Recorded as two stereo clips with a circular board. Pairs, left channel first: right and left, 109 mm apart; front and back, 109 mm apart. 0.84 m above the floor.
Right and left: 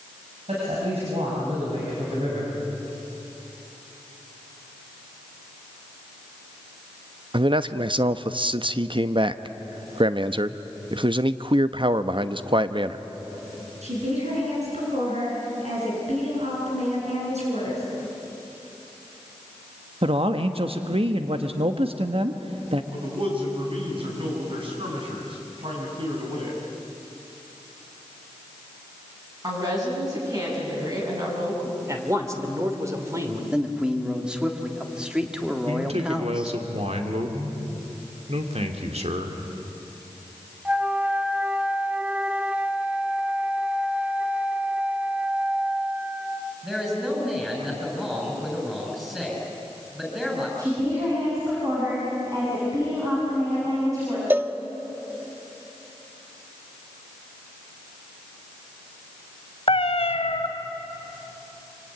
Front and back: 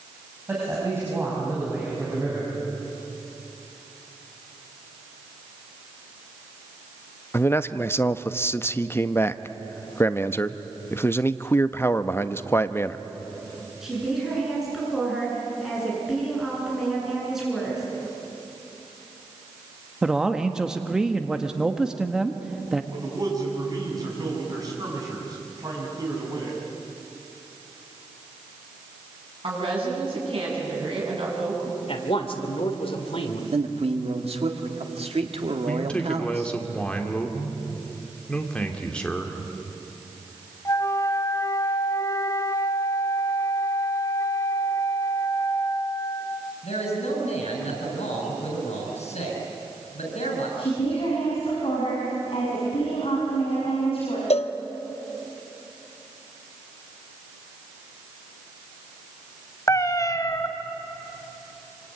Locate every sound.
0.5 s a man speaking: 110° left, 6.5 m
7.3 s a man speaking: 65° left, 0.7 m
13.8 s a woman speaking: 95° left, 8.5 m
20.0 s a man speaking: 95° left, 1.1 m
22.9 s a man speaking: 125° left, 7.5 m
29.4 s a woman speaking: 145° left, 8.5 m
31.9 s a man speaking: 30° left, 3 m
33.5 s a man speaking: 170° left, 2.5 m
35.7 s a man speaking: 80° left, 2.5 m
40.6 s a flute: 25° left, 0.9 m
46.6 s a man speaking: 5° left, 8.5 m
50.6 s a woman speaking: 30° left, 7.5 m
54.3 s a cowbell: 20° left, 0.9 m
59.7 s a cat meowing: 60° right, 2.5 m